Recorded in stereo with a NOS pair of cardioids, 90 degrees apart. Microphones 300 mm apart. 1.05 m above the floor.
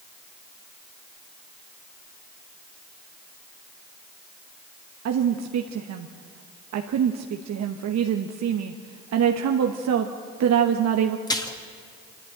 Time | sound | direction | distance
5.0 | a woman speaking | 65° right | 1.2 m
11.3 | a splash | 15° left | 1.9 m